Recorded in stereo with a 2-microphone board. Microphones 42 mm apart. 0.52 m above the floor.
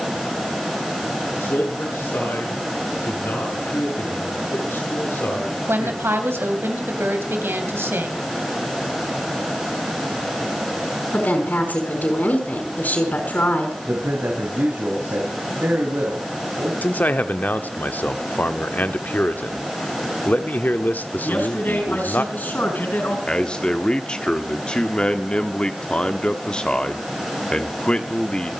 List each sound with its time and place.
1.3 s a man speaking: 85° left, 8 m
5.7 s a woman speaking: 65° right (ahead or behind), 3.5 m
11.1 s a woman speaking: 45° left (ahead or behind), 5.5 m
13.8 s a man speaking: 75° right (ahead or behind), 4 m
16.8 s a man speaking: 45° left (ahead or behind), 1.1 m
21.2 s a man speaking: 45° left (ahead or behind), 6.5 m
23.3 s a man speaking: 25° left (ahead or behind), 1.4 m